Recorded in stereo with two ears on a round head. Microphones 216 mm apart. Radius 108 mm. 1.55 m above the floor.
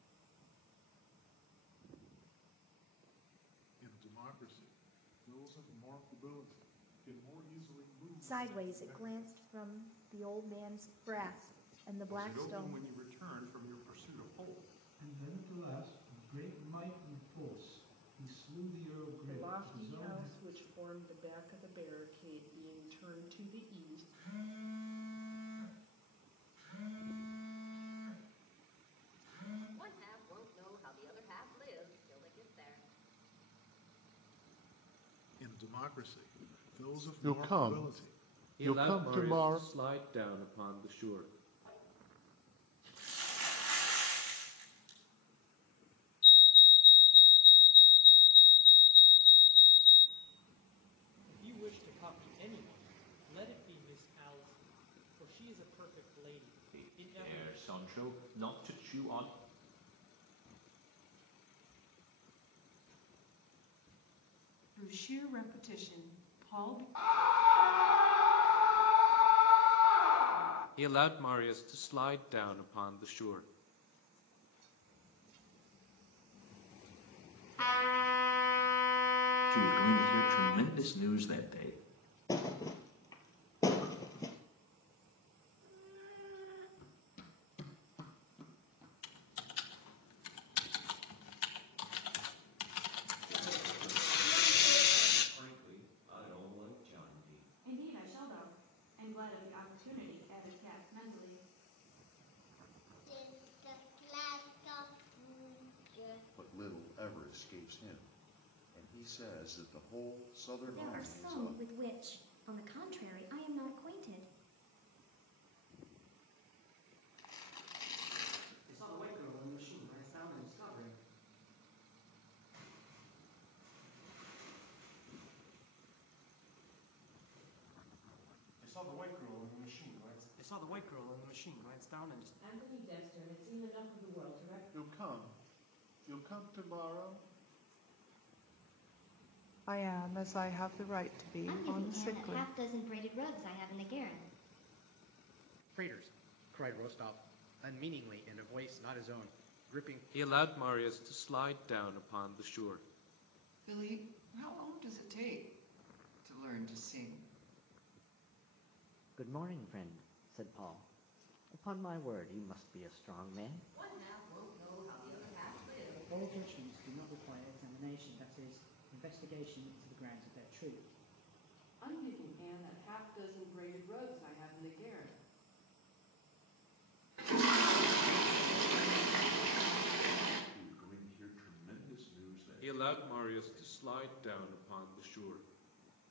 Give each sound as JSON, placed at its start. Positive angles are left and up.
{"t": 3.8, "sound": "a man speaking", "side_deg": 60, "distance_m": 1.9}
{"t": 8.2, "sound": "a woman speaking", "side_deg": -10, "distance_m": 1.7}
{"t": 12.1, "sound": "a man speaking", "side_deg": -85, "distance_m": 2.5}
{"t": 15.0, "sound": "a man speaking", "side_deg": -70, "distance_m": 9.5}
{"t": 19.3, "sound": "a woman speaking", "side_deg": -20, "distance_m": 2.5}
{"t": 24.1, "sound": "a phone buzzing", "side_deg": -70, "distance_m": 5.5}
{"t": 29.8, "sound": "a woman speaking", "side_deg": 5, "distance_m": 5.0}
{"t": 35.4, "sound": "a man speaking", "side_deg": 55, "distance_m": 1.2}
{"t": 37.2, "sound": "a man speaking", "side_deg": -20, "distance_m": 0.8}
{"t": 38.6, "sound": "a man speaking", "side_deg": -50, "distance_m": 1.0}
{"t": 41.6, "sound": "crumpling", "side_deg": -70, "distance_m": 9.5}
{"t": 46.2, "sound": "a fire alarm", "side_deg": 75, "distance_m": 2.0}
{"t": 51.3, "sound": "a woman speaking", "side_deg": -20, "distance_m": 1.8}
{"t": 56.7, "sound": "a man speaking", "side_deg": -80, "distance_m": 1.7}
{"t": 59.4, "sound": "a whoosh", "side_deg": 5, "distance_m": 4.0}
{"t": 64.8, "sound": "a woman speaking", "side_deg": 70, "distance_m": 2.5}
{"t": 67.0, "sound": "a scream", "side_deg": 70, "distance_m": 1.4}
{"t": 70.8, "sound": "a man speaking", "side_deg": 85, "distance_m": 0.8}
{"t": 77.6, "sound": "a trumpet", "side_deg": 10, "distance_m": 5.0}
{"t": 79.5, "sound": "a man speaking", "side_deg": 80, "distance_m": 2.0}
{"t": 82.3, "sound": "a thud", "side_deg": 15, "distance_m": 1.6}
{"t": 85.5, "sound": "a cat meowing", "side_deg": -55, "distance_m": 2.0}
{"t": 86.8, "sound": "running footsteps", "side_deg": 50, "distance_m": 3.0}
{"t": 89.0, "sound": "typing on a keyboard", "side_deg": 65, "distance_m": 1.5}
{"t": 93.3, "sound": "a hiss", "side_deg": 45, "distance_m": 1.4}
{"t": 95.3, "sound": "a man speaking", "side_deg": -25, "distance_m": 7.0}
{"t": 97.7, "sound": "a woman speaking", "side_deg": -85, "distance_m": 4.0}
{"t": 103.1, "sound": "singing", "side_deg": 50, "distance_m": 3.0}
{"t": 106.4, "sound": "a man speaking", "side_deg": 15, "distance_m": 2.5}
{"t": 110.7, "sound": "a woman speaking", "side_deg": -45, "distance_m": 3.0}
{"t": 117.2, "sound": "tearing paper", "side_deg": 20, "distance_m": 2.0}
{"t": 118.7, "sound": "a man speaking", "side_deg": -70, "distance_m": 4.0}
{"t": 122.5, "sound": "tearing paper", "side_deg": -45, "distance_m": 9.5}
{"t": 128.6, "sound": "a man speaking", "side_deg": 5, "distance_m": 8.5}
{"t": 130.4, "sound": "a man speaking", "side_deg": 80, "distance_m": 1.9}
{"t": 132.4, "sound": "a woman speaking", "side_deg": -30, "distance_m": 7.5}
{"t": 134.7, "sound": "a man speaking", "side_deg": -15, "distance_m": 2.5}
{"t": 139.7, "sound": "a woman speaking", "side_deg": 10, "distance_m": 0.9}
{"t": 141.5, "sound": "a woman speaking", "side_deg": 30, "distance_m": 3.0}
{"t": 145.8, "sound": "a man speaking", "side_deg": -45, "distance_m": 1.0}
{"t": 150.1, "sound": "a man speaking", "side_deg": 70, "distance_m": 0.8}
{"t": 153.7, "sound": "a woman speaking", "side_deg": -85, "distance_m": 2.5}
{"t": 159.2, "sound": "a man speaking", "side_deg": 5, "distance_m": 0.9}
{"t": 163.7, "sound": "a woman speaking", "side_deg": -50, "distance_m": 5.5}
{"t": 166.1, "sound": "a man speaking", "side_deg": -40, "distance_m": 1.8}
{"t": 171.8, "sound": "a woman speaking", "side_deg": 10, "distance_m": 5.0}
{"t": 177.2, "sound": "a toilet flushing", "side_deg": -80, "distance_m": 4.5}
{"t": 180.5, "sound": "a man speaking", "side_deg": 0, "distance_m": 4.5}
{"t": 182.6, "sound": "a man speaking", "side_deg": 50, "distance_m": 2.0}